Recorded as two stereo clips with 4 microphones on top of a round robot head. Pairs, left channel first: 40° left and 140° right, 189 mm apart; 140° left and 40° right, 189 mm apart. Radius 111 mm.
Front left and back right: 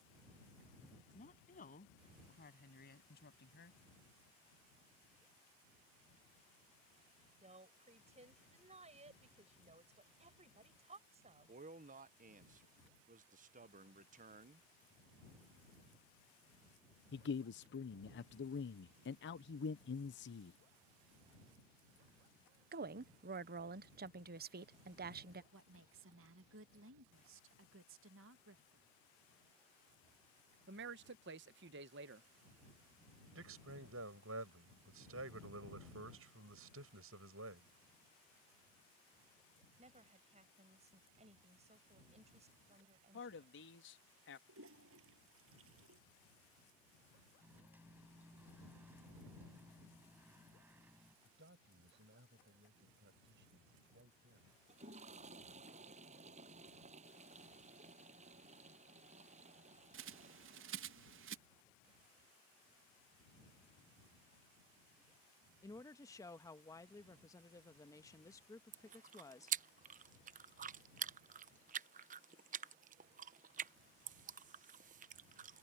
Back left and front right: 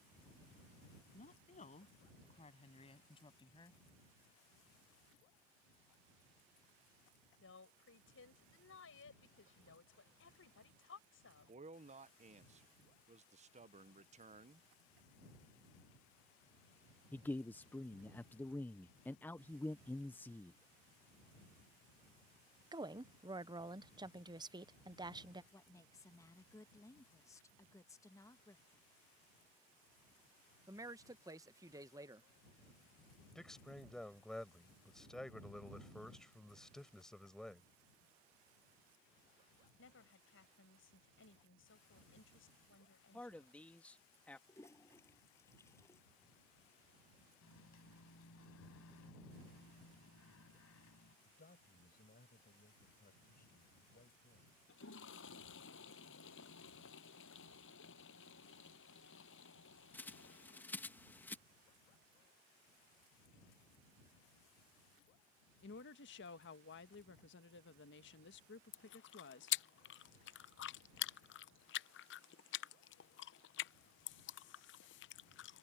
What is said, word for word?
Not ill, cried Henriette, interrupting her. Don't pretend to deny it, because you know it's what everybody talks of. Oil not answer, was the stubborn return. He gave a spring after the ring, and out he went in the sea. Going, roared Roland, jumping to his feet and dashing down. What makes a man a good linguist, a good stenographer? The marriage took place a few days later. Dick sprang down gladly, but staggered a little at first from the stiffness of his leg. Never had Catherine listened to anything so full of interest, wonder, and... Part of these... After... The doctor was an affable local practitioner with white hair. In order to show how widely representative of the nation this group of crickets was,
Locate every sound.
1.1 s a woman speaking: 90° left; by 3.8 s 70° left
7.4 s a woman speaking: 160° left
11.5 s a man speaking: 95° right
17.1 s a man speaking: 60° left
22.7 s a woman speaking: 105° right
25.5 s a woman speaking: 145° right
30.7 s a man speaking: 110° right
33.4 s a man speaking: 130° right
39.8 s a woman speaking: 160° left
43.1 s a man speaking: 55° left
44.5 s a toilet flushing: 145° right
47.4 s a microwave: 140° left
51.2 s a man speaking: 175° right
54.7 s a toilet flushing: 165° left
59.9 s a bird: 140° right
65.6 s a woman speaking: 110° left
68.7 s chewing: 170° left